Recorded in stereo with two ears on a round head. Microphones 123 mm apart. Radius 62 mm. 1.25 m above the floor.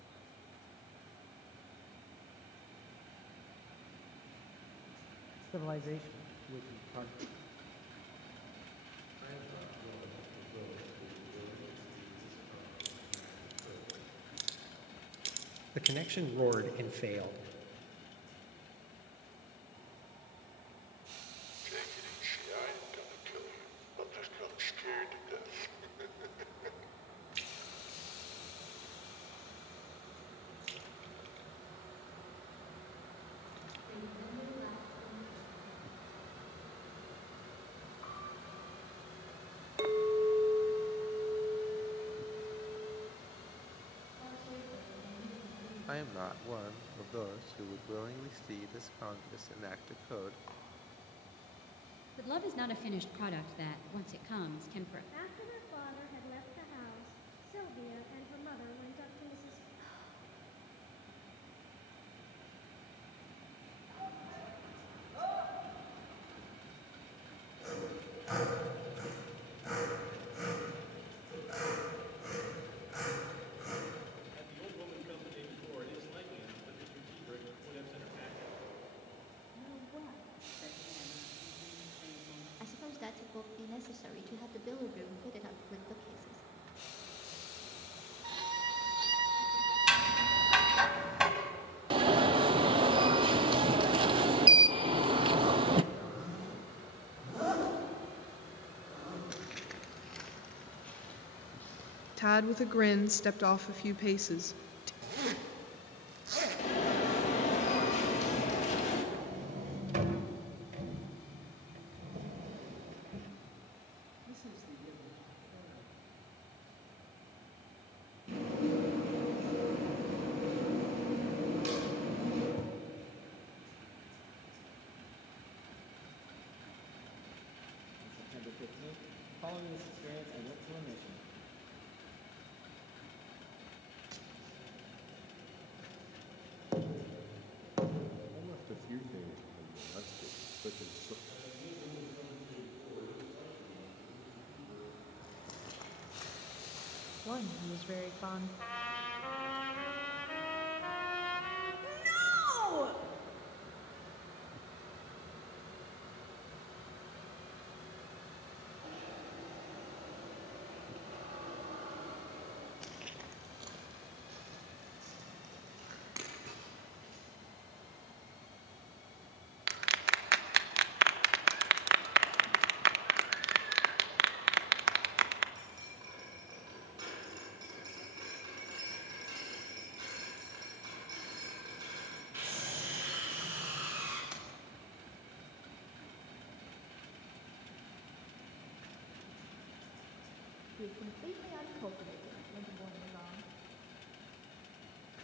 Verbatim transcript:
Civilization, which is part of it. I thought one of the goals would be learning to speak this tongue of natural birth. The connection roared and failed. Take it easy, I am gonna kill you. I'm just I'm scared to death. I am not one of those who would willingly see this Congress enact a code. But love is not a finished product that, once it comes, can forever. After her father had left the house, Sylvia and her mother went up to Missus Had the old woman come the day before, it is likely enough that Mister T-Bird would have sent her package. No what? Said Anna, using the same font. I suppose that it will be necessary to have the billiard room fitted up with bookcases. Tad, with a grin, stepped off a few paces. This is the year of On September fifteenth, following this experience, I went to a mission. A few things when molested, such as so as the old woman comes the day before, it is likely enough that Mister T-Bird. One who was very fond. No! He was completely uncultivated when the morning dawned.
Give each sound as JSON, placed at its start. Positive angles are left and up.
{"t": 5.5, "sound": "a man speaking", "side_deg": 20, "distance_m": 0.7}
{"t": 7.2, "sound": "a whoosh", "side_deg": -60, "distance_m": 0.8}
{"t": 9.2, "sound": "a man speaking", "side_deg": -75, "distance_m": 4.5}
{"t": 12.8, "sound": "crushing", "side_deg": -40, "distance_m": 1.2}
{"t": 15.8, "sound": "a man speaking", "side_deg": -65, "distance_m": 1.0}
{"t": 21.6, "sound": "laughter", "side_deg": -60, "distance_m": 1.2}
{"t": 27.4, "sound": "a splash", "side_deg": -45, "distance_m": 1.2}
{"t": 33.9, "sound": "a woman speaking", "side_deg": -65, "distance_m": 4.5}
{"t": 38.0, "sound": "a piano", "side_deg": 30, "distance_m": 9.0}
{"t": 39.8, "sound": "a clink", "side_deg": -20, "distance_m": 0.7}
{"t": 44.2, "sound": "a woman speaking", "side_deg": 15, "distance_m": 7.5}
{"t": 45.9, "sound": "a man speaking", "side_deg": -5, "distance_m": 0.6}
{"t": 50.5, "sound": "a camera shutter", "side_deg": 25, "distance_m": 4.0}
{"t": 52.2, "sound": "a woman speaking", "side_deg": 65, "distance_m": 1.2}
{"t": 55.1, "sound": "a woman speaking", "side_deg": 55, "distance_m": 1.1}
{"t": 59.8, "sound": "whispering", "side_deg": -60, "distance_m": 3.0}
{"t": 63.9, "sound": "a shout", "side_deg": -30, "distance_m": 4.0}
{"t": 67.6, "sound": "sawing", "side_deg": 0, "distance_m": 9.0}
{"t": 74.3, "sound": "a man speaking", "side_deg": 5, "distance_m": 5.0}
{"t": 78.0, "sound": "an explosion", "side_deg": -50, "distance_m": 4.0}
{"t": 79.5, "sound": "a woman speaking", "side_deg": 5, "distance_m": 3.0}
{"t": 82.6, "sound": "a woman speaking", "side_deg": 0, "distance_m": 1.6}
{"t": 88.2, "sound": "a violin", "side_deg": -30, "distance_m": 0.6}
{"t": 89.9, "sound": "scissors", "side_deg": -5, "distance_m": 1.8}
{"t": 91.9, "sound": "an alarm", "side_deg": -35, "distance_m": 0.6}
{"t": 95.9, "sound": "a zipper", "side_deg": -5, "distance_m": 7.0}
{"t": 99.3, "sound": "footsteps", "side_deg": -5, "distance_m": 1.2}
{"t": 102.2, "sound": "a woman speaking", "side_deg": 80, "distance_m": 0.6}
{"t": 105.0, "sound": "a zipper", "side_deg": -80, "distance_m": 1.6}
{"t": 106.6, "sound": "an alarm", "side_deg": 50, "distance_m": 2.5}
{"t": 109.1, "sound": "a sliding door", "side_deg": -55, "distance_m": 1.7}
{"t": 114.3, "sound": "a man speaking", "side_deg": -70, "distance_m": 3.0}
{"t": 118.3, "sound": "dishes clattering", "side_deg": -50, "distance_m": 8.5}
{"t": 122.6, "sound": "an explosion", "side_deg": 25, "distance_m": 1.3}
{"t": 128.0, "sound": "a man speaking", "side_deg": -15, "distance_m": 1.2}
{"t": 134.1, "sound": "tapping", "side_deg": -25, "distance_m": 1.5}
{"t": 138.3, "sound": "a man speaking", "side_deg": -25, "distance_m": 1.7}
{"t": 141.2, "sound": "a man speaking", "side_deg": -50, "distance_m": 6.0}
{"t": 145.2, "sound": "footsteps", "side_deg": 35, "distance_m": 3.0}
{"t": 147.2, "sound": "a woman speaking", "side_deg": 10, "distance_m": 1.0}
{"t": 148.6, "sound": "a trumpet", "side_deg": 10, "distance_m": 3.0}
{"t": 151.8, "sound": "a shout", "side_deg": -15, "distance_m": 2.5}
{"t": 158.8, "sound": "a zipper", "side_deg": -45, "distance_m": 2.5}
{"t": 162.8, "sound": "footsteps", "side_deg": 5, "distance_m": 1.5}
{"t": 166.2, "sound": "breaking glass", "side_deg": -25, "distance_m": 5.5}
{"t": 169.7, "sound": "a clap", "side_deg": -80, "distance_m": 0.9}
{"t": 175.6, "sound": "cutlery clinking", "side_deg": -30, "distance_m": 8.0}
{"t": 182.3, "sound": "a scream", "side_deg": -15, "distance_m": 7.0}
{"t": 184.3, "sound": "keys jangling", "side_deg": -10, "distance_m": 3.0}
{"t": 190.8, "sound": "a woman speaking", "side_deg": -15, "distance_m": 1.7}